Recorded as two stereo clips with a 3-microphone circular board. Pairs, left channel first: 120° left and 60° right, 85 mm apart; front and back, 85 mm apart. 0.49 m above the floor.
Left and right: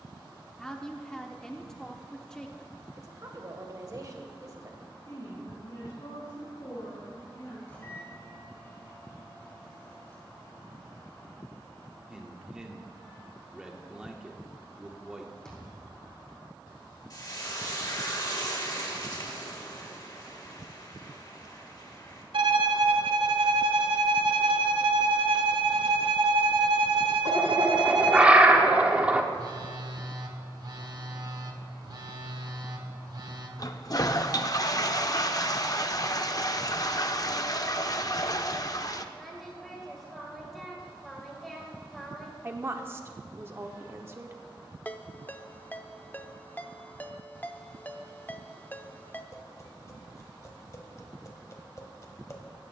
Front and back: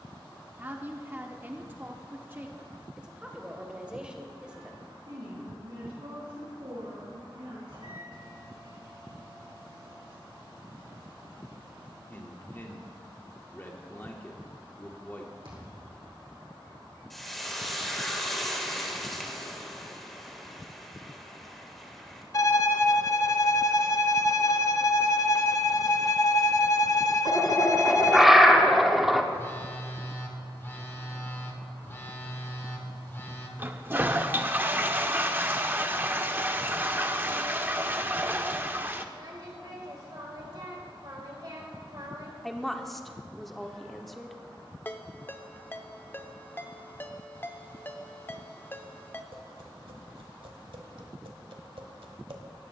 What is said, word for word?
Have you had any talk with Jacob? It's a popular organization, isn't it? In pin, red blanket with white. I must, was all he answered.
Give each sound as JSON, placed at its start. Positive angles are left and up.
{"t": 0.6, "sound": "a woman speaking", "azimuth_deg": -170, "distance_m": 0.7}
{"t": 3.0, "sound": "a woman speaking", "azimuth_deg": -100, "distance_m": 1.7}
{"t": 5.1, "sound": "a woman speaking", "azimuth_deg": 165, "distance_m": 4.0}
{"t": 7.7, "sound": "a microwave", "azimuth_deg": -175, "distance_m": 4.5}
{"t": 12.1, "sound": "a man speaking", "azimuth_deg": 10, "distance_m": 1.2}
{"t": 15.4, "sound": "a thud", "azimuth_deg": -155, "distance_m": 3.5}
{"t": 17.1, "sound": "frying", "azimuth_deg": 85, "distance_m": 1.8}
{"t": 22.3, "sound": "a violin", "azimuth_deg": -50, "distance_m": 0.7}
{"t": 27.2, "sound": "a bird", "azimuth_deg": -95, "distance_m": 0.9}
{"t": 29.3, "sound": "a phone buzzing", "azimuth_deg": -55, "distance_m": 1.1}
{"t": 33.6, "sound": "a toilet flushing", "azimuth_deg": 125, "distance_m": 0.6}
{"t": 39.1, "sound": "singing", "azimuth_deg": -150, "distance_m": 2.5}
{"t": 42.4, "sound": "a woman speaking", "azimuth_deg": -85, "distance_m": 0.9}
{"t": 44.9, "sound": "a ringtone", "azimuth_deg": 55, "distance_m": 0.6}
{"t": 49.3, "sound": "tapping", "azimuth_deg": 175, "distance_m": 1.2}